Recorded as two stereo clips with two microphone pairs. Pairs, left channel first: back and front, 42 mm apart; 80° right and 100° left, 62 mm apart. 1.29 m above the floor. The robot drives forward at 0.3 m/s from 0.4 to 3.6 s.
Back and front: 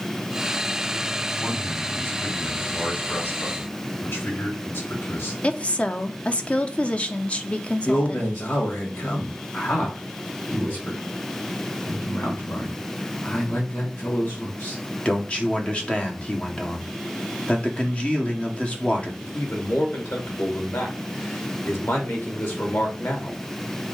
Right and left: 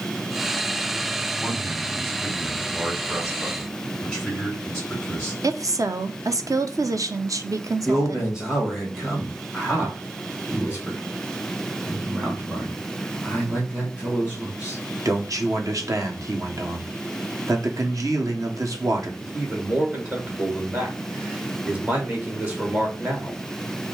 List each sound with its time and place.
1.4 s a man speaking: 165° right, 2.5 m; by 5.3 s 170° right, 3.5 m
5.4 s a woman speaking: 120° left, 0.6 m
7.8 s a man speaking: 175° right, 1.7 m
9.5 s a man speaking: 170° left, 3 m
15.1 s a man speaking: 120° left, 1.1 m
19.2 s a man speaking: 170° left, 1.8 m